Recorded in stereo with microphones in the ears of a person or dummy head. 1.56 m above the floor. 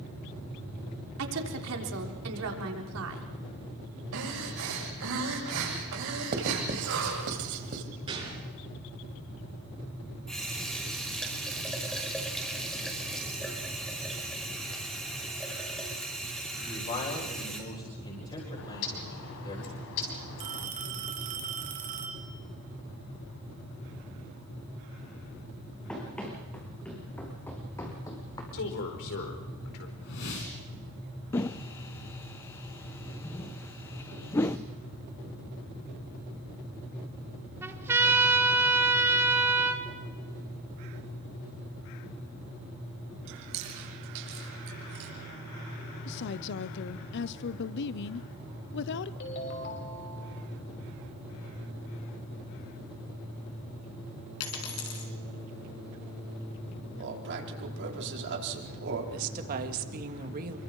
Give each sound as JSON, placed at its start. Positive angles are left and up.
{"t": 1.2, "sound": "a woman speaking", "side_deg": -85, "distance_m": 3.5}
{"t": 4.1, "sound": "breathing", "side_deg": -70, "distance_m": 7.5}
{"t": 6.3, "sound": "writing", "side_deg": -50, "distance_m": 3.0}
{"t": 8.1, "sound": "a gunshot", "side_deg": -30, "distance_m": 7.5}
{"t": 10.3, "sound": "a running tap", "side_deg": 5, "distance_m": 5.0}
{"t": 16.6, "sound": "a man speaking", "side_deg": 30, "distance_m": 4.5}
{"t": 18.6, "sound": "a bird", "side_deg": 75, "distance_m": 4.0}
{"t": 20.4, "sound": "a phone ringing", "side_deg": -40, "distance_m": 1.6}
{"t": 25.9, "sound": "running footsteps", "side_deg": 5, "distance_m": 7.0}
{"t": 28.5, "sound": "a man speaking", "side_deg": 75, "distance_m": 4.5}
{"t": 30.0, "sound": "a whoosh", "side_deg": 50, "distance_m": 2.5}
{"t": 31.3, "sound": "a whoosh", "side_deg": 10, "distance_m": 0.5}
{"t": 37.6, "sound": "a trumpet", "side_deg": -10, "distance_m": 2.0}
{"t": 43.3, "sound": "chewing", "side_deg": -65, "distance_m": 6.0}
{"t": 46.0, "sound": "a woman speaking", "side_deg": 60, "distance_m": 0.6}
{"t": 49.2, "sound": "a ringtone", "side_deg": 60, "distance_m": 5.5}
{"t": 54.4, "sound": "a dropped coin", "side_deg": 65, "distance_m": 3.0}
{"t": 57.0, "sound": "a man speaking", "side_deg": -65, "distance_m": 4.5}
{"t": 59.1, "sound": "a woman speaking", "side_deg": -50, "distance_m": 2.0}